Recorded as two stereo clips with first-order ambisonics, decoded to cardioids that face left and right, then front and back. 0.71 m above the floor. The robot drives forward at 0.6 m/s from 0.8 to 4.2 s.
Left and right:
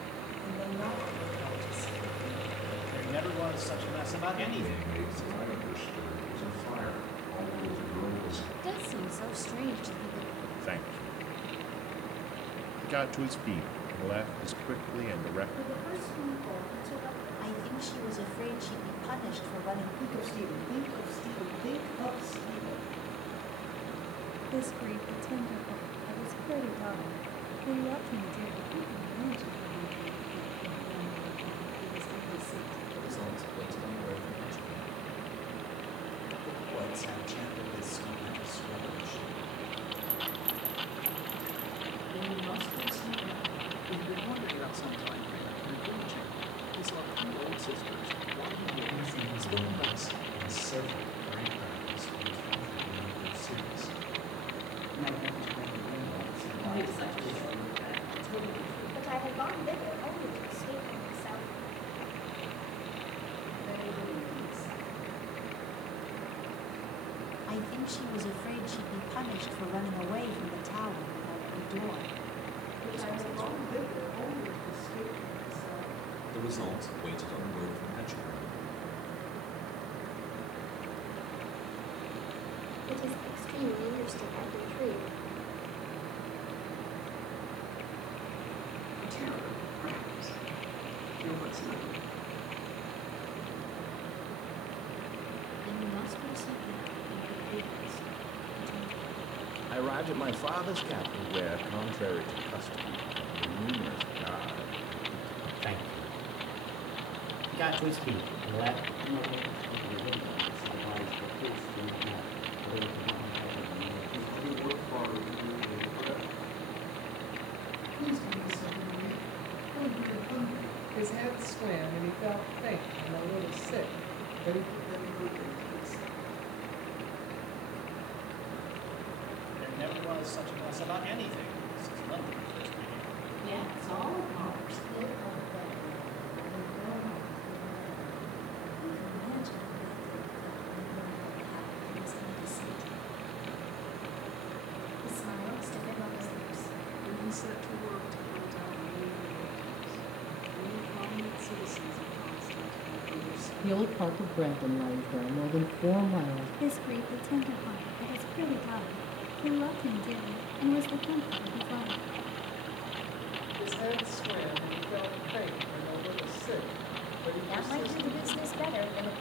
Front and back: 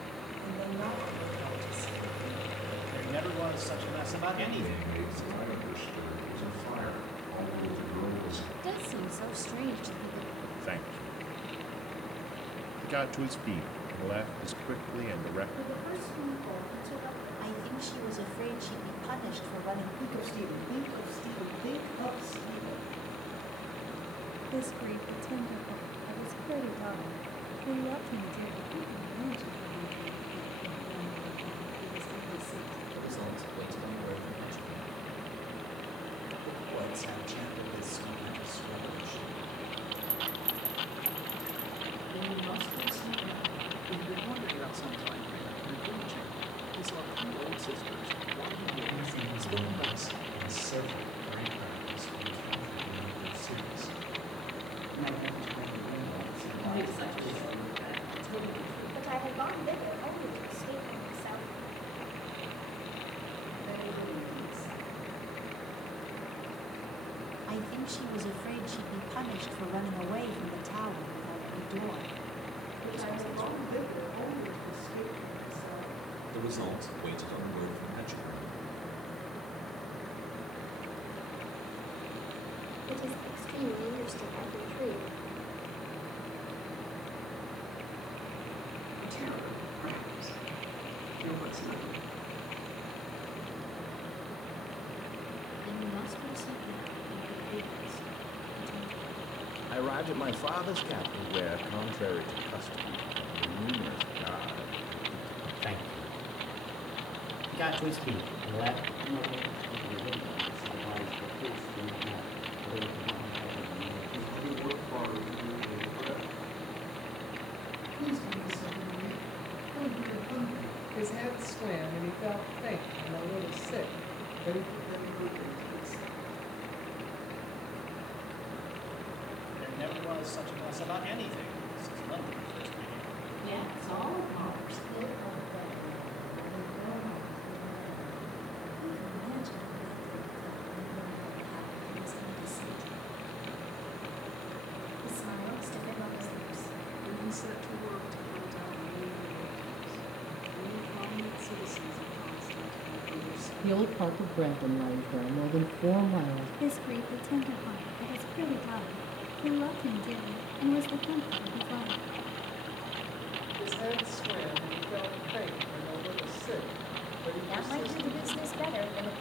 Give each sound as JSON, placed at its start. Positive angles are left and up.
{"t": 0.4, "sound": "a woman speaking", "azimuth_deg": 180, "distance_m": 3.0}
{"t": 2.9, "sound": "a man speaking", "azimuth_deg": 135, "distance_m": 1.6}
{"t": 4.3, "sound": "a man speaking", "azimuth_deg": 175, "distance_m": 6.0}
{"t": 8.5, "sound": "a woman speaking", "azimuth_deg": -165, "distance_m": 1.0}
{"t": 10.4, "sound": "a man speaking", "azimuth_deg": -125, "distance_m": 0.5}
{"t": 15.6, "sound": "a woman speaking", "azimuth_deg": -175, "distance_m": 7.5}
{"t": 17.4, "sound": "a man speaking", "azimuth_deg": 155, "distance_m": 1.9}
{"t": 20.0, "sound": "a man speaking", "azimuth_deg": -155, "distance_m": 6.0}
{"t": 24.5, "sound": "a woman speaking", "azimuth_deg": -135, "distance_m": 0.8}
{"t": 28.7, "sound": "a woman speaking", "azimuth_deg": -75, "distance_m": 1.9}
{"t": 32.9, "sound": "a man speaking", "azimuth_deg": -170, "distance_m": 3.0}
{"t": 36.4, "sound": "a man speaking", "azimuth_deg": 150, "distance_m": 2.5}
{"t": 40.0, "sound": "a rattle", "azimuth_deg": -135, "distance_m": 1.0}
{"t": 42.1, "sound": "a woman speaking", "azimuth_deg": -165, "distance_m": 5.5}
{"t": 43.9, "sound": "a man speaking", "azimuth_deg": 110, "distance_m": 1.1}
{"t": 48.9, "sound": "a man speaking", "azimuth_deg": 150, "distance_m": 2.0}
{"t": 54.9, "sound": "a man speaking", "azimuth_deg": -165, "distance_m": 6.5}
{"t": 56.6, "sound": "a woman speaking", "azimuth_deg": 170, "distance_m": 7.5}
{"t": 59.0, "sound": "a woman speaking", "azimuth_deg": 155, "distance_m": 2.5}
{"t": 63.6, "sound": "a man speaking", "azimuth_deg": -140, "distance_m": 5.0}
{"t": 67.5, "sound": "a man speaking", "azimuth_deg": 130, "distance_m": 1.0}
{"t": 72.8, "sound": "a woman speaking", "azimuth_deg": -160, "distance_m": 6.0}
{"t": 76.3, "sound": "a man speaking", "azimuth_deg": 170, "distance_m": 2.5}
{"t": 82.9, "sound": "a woman speaking", "azimuth_deg": -110, "distance_m": 2.5}
{"t": 89.0, "sound": "a woman speaking", "azimuth_deg": -145, "distance_m": 5.5}
{"t": 95.6, "sound": "a woman speaking", "azimuth_deg": -65, "distance_m": 1.2}
{"t": 99.7, "sound": "a man speaking", "azimuth_deg": -35, "distance_m": 0.7}
{"t": 105.4, "sound": "a man speaking", "azimuth_deg": -105, "distance_m": 1.6}
{"t": 109.0, "sound": "a man speaking", "azimuth_deg": 80, "distance_m": 2.5}
{"t": 114.1, "sound": "a man speaking", "azimuth_deg": 105, "distance_m": 4.5}
{"t": 121.0, "sound": "a woman speaking", "azimuth_deg": -80, "distance_m": 3.0}
{"t": 124.9, "sound": "a man speaking", "azimuth_deg": -170, "distance_m": 7.0}
{"t": 129.6, "sound": "a man speaking", "azimuth_deg": -90, "distance_m": 1.6}
{"t": 133.4, "sound": "a woman speaking", "azimuth_deg": -145, "distance_m": 6.0}
{"t": 134.9, "sound": "a woman speaking", "azimuth_deg": 175, "distance_m": 3.5}
{"t": 138.8, "sound": "a woman speaking", "azimuth_deg": 110, "distance_m": 4.5}
{"t": 145.0, "sound": "a woman speaking", "azimuth_deg": -160, "distance_m": 5.0}
{"t": 147.1, "sound": "a woman speaking", "azimuth_deg": -115, "distance_m": 1.3}
{"t": 153.6, "sound": "a woman speaking", "azimuth_deg": 165, "distance_m": 0.6}
{"t": 156.6, "sound": "a woman speaking", "azimuth_deg": 55, "distance_m": 1.0}
{"t": 163.6, "sound": "a woman speaking", "azimuth_deg": 105, "distance_m": 3.0}
{"t": 167.5, "sound": "a woman speaking", "azimuth_deg": 70, "distance_m": 1.0}